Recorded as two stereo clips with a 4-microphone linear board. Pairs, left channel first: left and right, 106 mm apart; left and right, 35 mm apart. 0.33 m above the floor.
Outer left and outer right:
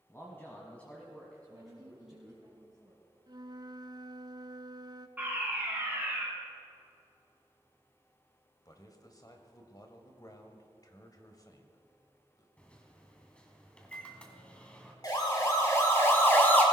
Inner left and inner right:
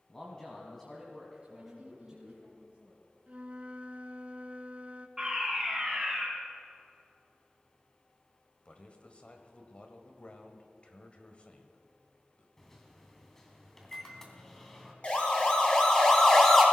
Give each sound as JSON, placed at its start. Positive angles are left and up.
{"t": 0.1, "sound": "a man speaking", "side_deg": 25, "distance_m": 2.0}
{"t": 1.4, "sound": "a woman speaking", "side_deg": -35, "distance_m": 2.5}
{"t": 3.3, "sound": "a flute", "side_deg": -40, "distance_m": 0.7}
{"t": 5.2, "sound": "a fire alarm", "side_deg": -15, "distance_m": 5.0}
{"t": 8.7, "sound": "a man speaking", "side_deg": 35, "distance_m": 1.8}
{"t": 12.6, "sound": "a microwave", "side_deg": 10, "distance_m": 2.0}
{"t": 15.0, "sound": "a siren", "side_deg": 35, "distance_m": 3.5}